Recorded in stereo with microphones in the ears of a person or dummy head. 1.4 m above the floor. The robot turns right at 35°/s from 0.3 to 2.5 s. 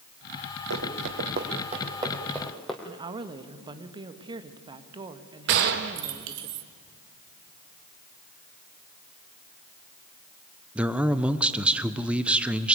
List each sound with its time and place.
0.7 s running footsteps: 70° right (ahead or behind), 4 m; by 2.8 s centre (ahead or behind), 3 m
2.9 s a woman speaking: 20° right (ahead or behind), 1.3 m
5.5 s a gunshot: 45° right (ahead or behind), 0.8 m
10.8 s a man speaking: 10° right (ahead or behind), 0.7 m